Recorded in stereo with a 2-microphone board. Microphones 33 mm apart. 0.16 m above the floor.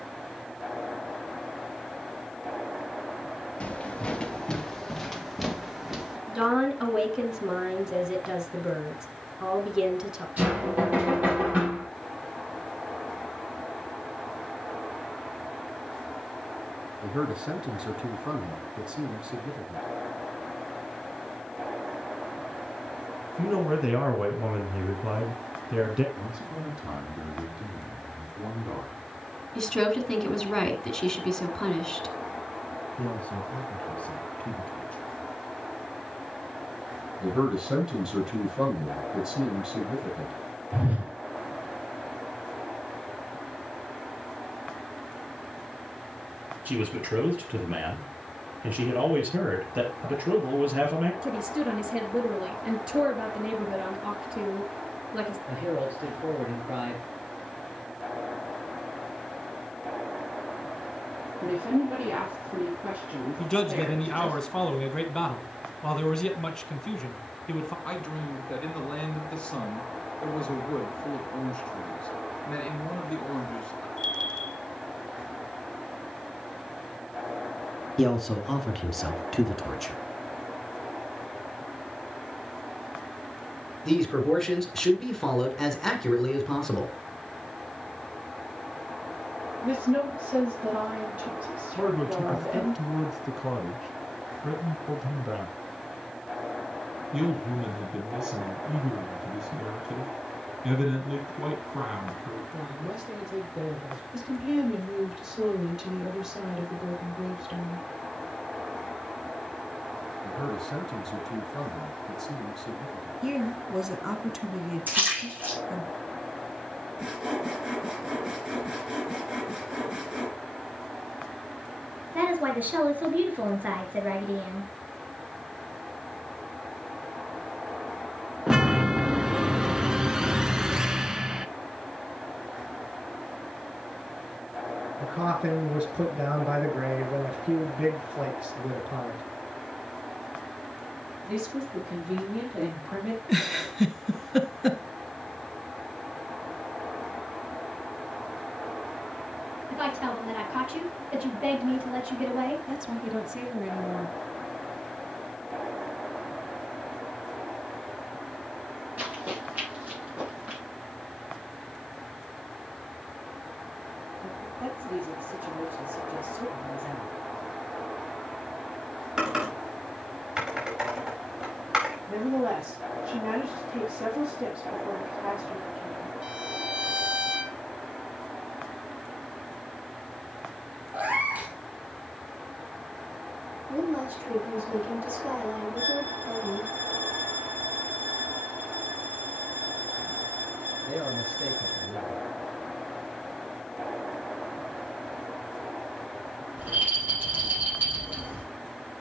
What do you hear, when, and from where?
3.6 s footsteps: 35° left (ahead or behind), 1.6 m; by 6.2 s 20° right (ahead or behind), 1.7 m
6.3 s a woman speaking: 20° right (ahead or behind), 1.8 m
10.4 s knocking: 60° right (ahead or behind), 4.5 m
17.0 s a man speaking: 25° right (ahead or behind), 1.1 m
23.4 s a man speaking: 15° right (ahead or behind), 1.6 m
26.1 s a man speaking: 35° right (ahead or behind), 5.5 m
29.6 s a woman speaking: 15° left (ahead or behind), 1.7 m
33.0 s a man speaking: 45° left (ahead or behind), 2 m
37.2 s a man speaking: 25° right (ahead or behind), 5 m
40.7 s a whoosh: 50° right (ahead or behind), 1.2 m
46.6 s a man speaking: 55° right (ahead or behind), 3 m
51.2 s a woman speaking: 30° right (ahead or behind), 2.5 m
55.5 s a man speaking: 50° right (ahead or behind), 3.5 m
61.4 s a woman speaking: 50° right (ahead or behind), 2 m
63.4 s a man speaking: 20° left (ahead or behind), 1.3 m
67.8 s a man speaking: 30° left (ahead or behind), 2 m
74.0 s a bell: 25° left (ahead or behind), 1.4 m
78.0 s a man speaking: 5° left (ahead or behind), 1.5 m
83.8 s a man speaking: 15° left (ahead or behind), 1.9 m
89.6 s a woman speaking: 55° right (ahead or behind), 5 m
91.8 s a man speaking: 10° right (ahead or behind), 1.4 m
97.1 s a man speaking: 20° right (ahead or behind), 5 m
102.5 s a man speaking: 30° right (ahead or behind), 5 m
104.1 s a woman speaking: 20° right (ahead or behind), 4 m
110.2 s a man speaking: 10° left (ahead or behind), 2.5 m
113.2 s a woman speaking: 10° right (ahead or behind), 1.2 m
114.9 s a splash: 75° right (ahead or behind), 5.5 m
117.0 s sawing: 25° right (ahead or behind), 2.5 m
122.2 s a woman speaking: 60° right (ahead or behind), 2.5 m
128.5 s a chime: 20° right (ahead or behind), 0.5 m
135.0 s a man speaking: 35° right (ahead or behind), 2.5 m
141.3 s a woman speaking: 45° right (ahead or behind), 5.5 m
143.3 s a giggle: centre (ahead or behind), 0.9 m
149.7 s a woman speaking: 45° right (ahead or behind), 4 m
152.7 s a woman speaking: 20° right (ahead or behind), 1.2 m
159.0 s running footsteps: 60° right (ahead or behind), 5.5 m; by 160.6 s 45° right (ahead or behind), 5 m
164.2 s a man speaking: 70° right (ahead or behind), 6.5 m
169.2 s typing on a keyboard: 25° right (ahead or behind), 5 m
172.1 s a woman speaking: 40° right (ahead or behind), 4.5 m
176.2 s a violin: 30° right (ahead or behind), 1.1 m
180.9 s a cat meowing: 55° right (ahead or behind), 1.9 m
183.7 s a woman speaking: 60° right (ahead or behind), 6.5 m
185.8 s a violin: 60° right (ahead or behind), 5 m
190.9 s a man speaking: 60° right (ahead or behind), 2 m
196.6 s a rattle: 60° right (ahead or behind), 4.5 m